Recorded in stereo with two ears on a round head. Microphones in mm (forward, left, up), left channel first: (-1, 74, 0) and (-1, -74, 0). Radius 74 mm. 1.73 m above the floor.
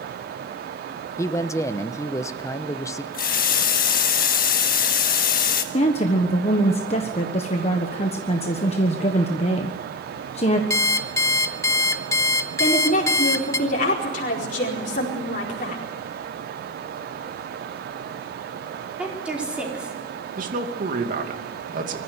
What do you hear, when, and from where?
1.2 s a man speaking: 20° left (ahead or behind), 0.9 m
3.1 s a running tap: 55° left (ahead or behind), 1.6 m
5.7 s a woman speaking: 40° left (ahead or behind), 1.3 m
10.7 s an alarm clock: 15° left (ahead or behind), 0.9 m
12.6 s a woman speaking: 50° left (ahead or behind), 4.5 m
19.0 s a woman speaking: 5° right (ahead or behind), 4.5 m
20.4 s a man speaking: 50° right (ahead or behind), 2.5 m